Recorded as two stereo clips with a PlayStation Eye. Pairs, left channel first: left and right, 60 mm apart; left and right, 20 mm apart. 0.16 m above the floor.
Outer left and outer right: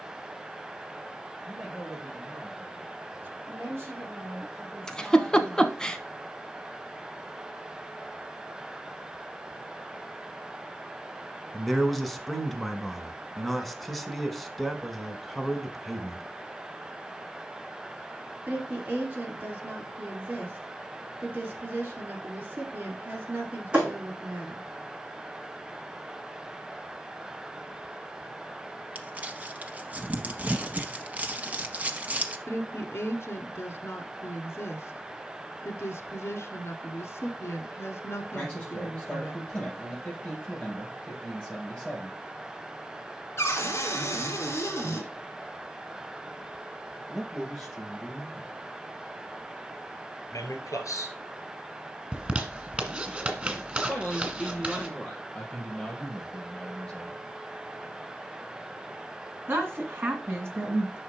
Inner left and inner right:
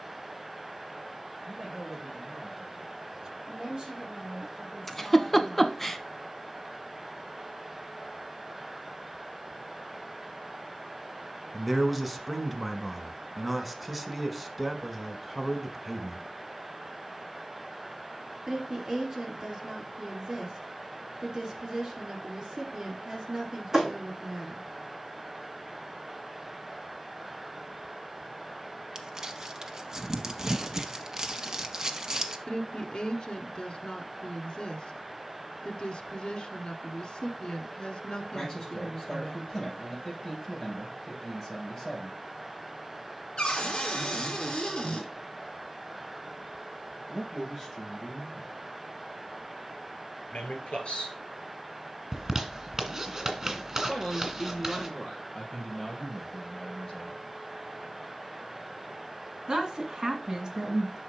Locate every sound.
1.5 s a man speaking: 5° right (ahead or behind), 4 m; by 3.4 s 35° right (ahead or behind), 1.6 m
3.5 s a woman speaking: 40° right (ahead or behind), 3 m
4.9 s a giggle: 15° left (ahead or behind), 0.8 m
11.5 s a man speaking: centre (ahead or behind), 1.2 m
18.5 s a woman speaking: 30° right (ahead or behind), 2.5 m
23.7 s a thud: 15° right (ahead or behind), 4 m
28.9 s crumpling: 25° right (ahead or behind), 0.9 m
32.5 s a woman speaking: 50° left (ahead or behind), 1.5 m
38.3 s a man speaking: 20° left (ahead or behind), 4 m
43.4 s a cupboard door: 45° left (ahead or behind), 2.5 m
47.1 s a man speaking: centre (ahead or behind), 4.5 m
50.3 s a man speaking: 65° left (ahead or behind), 3 m
52.1 s a zipper: 20° right (ahead or behind), 1.9 m
53.9 s a man speaking: 5° left (ahead or behind), 4 m
55.3 s a man speaking: 10° left (ahead or behind), 4.5 m
59.5 s a woman speaking: 40° right (ahead or behind), 1.9 m